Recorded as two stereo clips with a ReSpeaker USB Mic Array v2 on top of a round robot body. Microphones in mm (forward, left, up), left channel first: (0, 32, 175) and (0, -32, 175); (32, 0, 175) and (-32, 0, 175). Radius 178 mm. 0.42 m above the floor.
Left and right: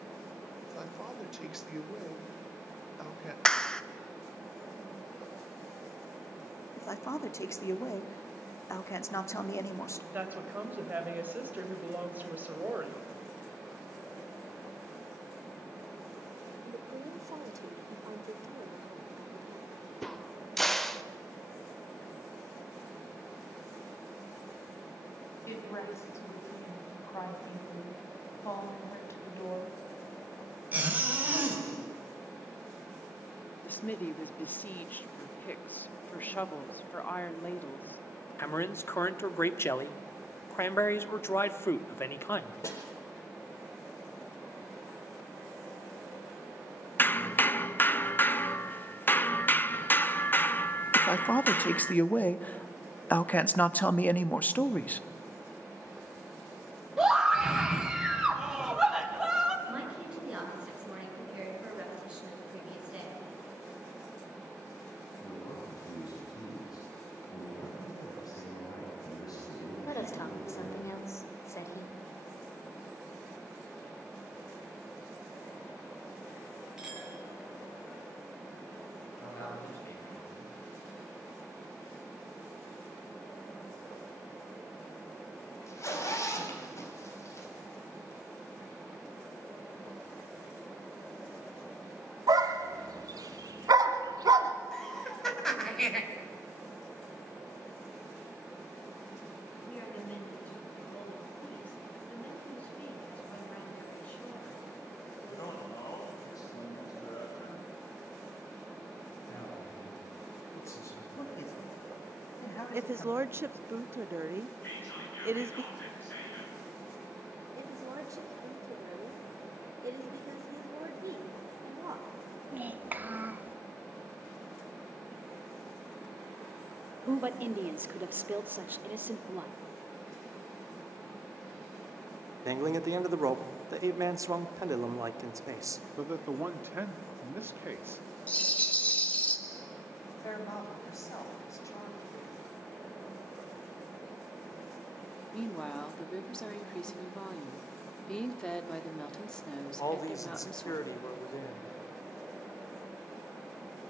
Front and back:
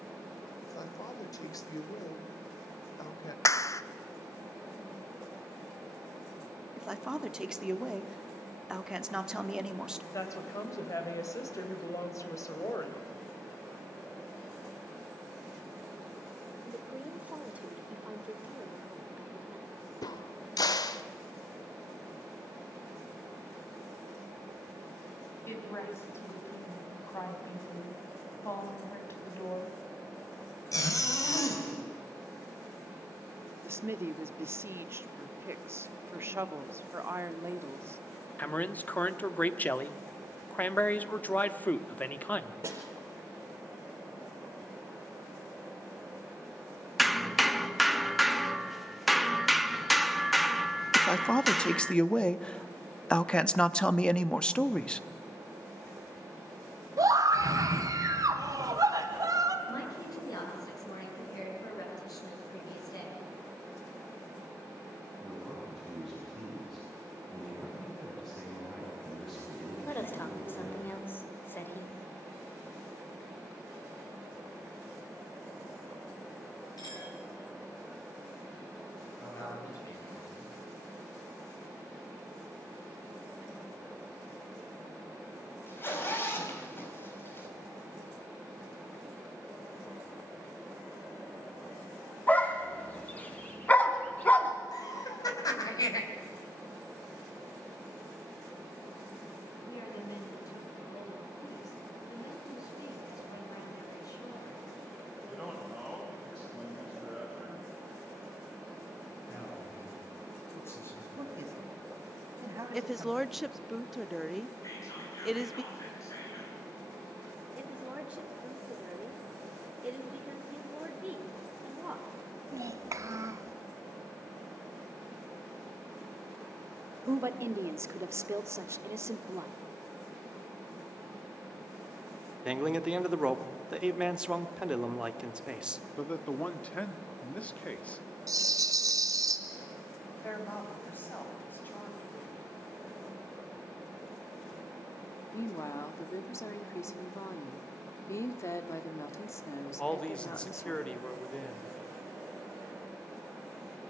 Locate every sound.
0.6 s a man speaking: 5° right, 2.5 m
3.5 s a clap: 15° left, 0.9 m
6.8 s a man speaking: 105° left, 1.7 m
10.1 s a woman speaking: 30° right, 3 m
16.6 s a woman speaking: 115° right, 1.8 m
20.0 s a crack: 5° left, 1.0 m
25.5 s a woman speaking: 45° left, 4 m
30.7 s a zipper: 25° right, 3.5 m
33.6 s a woman speaking: 145° left, 1.0 m
38.4 s a man speaking: 55° left, 1.1 m
42.6 s a snare drum: 130° left, 4.5 m
47.0 s hammering: 90° left, 1.2 m
51.0 s a man speaking: 60° left, 1.1 m
57.0 s a scream: 175° right, 3 m
59.7 s a woman speaking: 15° right, 8 m
65.2 s a man speaking: 85° left, 5.5 m
69.9 s a woman speaking: 50° left, 2.5 m
76.8 s a clink: 10° right, 9.5 m
79.2 s a man speaking: 40° left, 10 m
85.7 s a zipper: 50° left, 4.5 m
92.3 s a dog barking: 65° right, 1.8 m
94.7 s laughter: 5° left, 4 m
99.7 s a woman speaking: 20° left, 6 m
105.2 s a man speaking: 80° left, 4.5 m
109.3 s a man speaking: 50° left, 7 m
111.2 s a man speaking: 135° left, 4 m
112.7 s a woman speaking: 95° right, 0.8 m
114.6 s whispering: 30° left, 9.5 m
117.6 s a woman speaking: 110° right, 2 m
122.5 s a child speaking: 150° right, 1.2 m
127.1 s a woman speaking: 145° right, 1.3 m
132.4 s a man speaking: 105° right, 1.4 m
136.0 s a man speaking: 60° right, 1.3 m
138.3 s a rattle: 155° left, 1.8 m
140.1 s a woman speaking: 55° left, 4.5 m
145.3 s a woman speaking: 15° left, 1.6 m
149.8 s a man speaking: 70° left, 1.7 m